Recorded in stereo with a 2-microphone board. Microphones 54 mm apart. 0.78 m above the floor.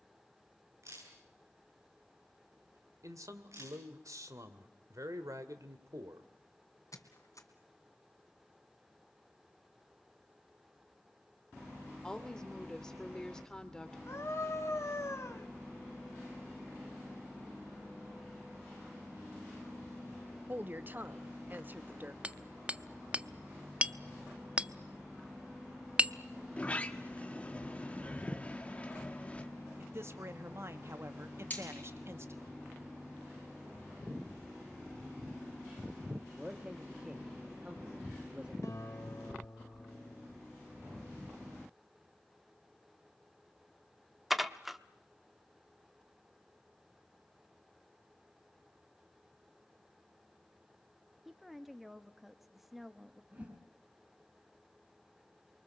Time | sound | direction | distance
0.8 | a camera shutter | 60° right (ahead or behind) | 9.5 m
3.0 | a man speaking | 75° right (ahead or behind) | 2 m
6.9 | a squeak | 80° left | 2.5 m
12.0 | a woman speaking | 15° left (ahead or behind) | 2.5 m
14.1 | a scream | 60° left (ahead or behind) | 1.7 m
20.5 | a woman speaking | 35° right (ahead or behind) | 0.8 m
22.2 | hammering | 20° right (ahead or behind) | 0.6 m
26.5 | a sliding door | 25° left (ahead or behind) | 1.3 m
29.8 | a man speaking | 50° right (ahead or behind) | 1.4 m
31.5 | frying | 30° left (ahead or behind) | 4.5 m
36.4 | a man speaking | 20° right (ahead or behind) | 1.7 m
38.6 | a guitar | 70° left (ahead or behind) | 3 m
44.3 | dishes clattering | 5° right (ahead or behind) | 0.9 m
51.2 | a woman speaking | centre (ahead or behind) | 1.3 m
53.3 | a whoosh | 25° right (ahead or behind) | 5 m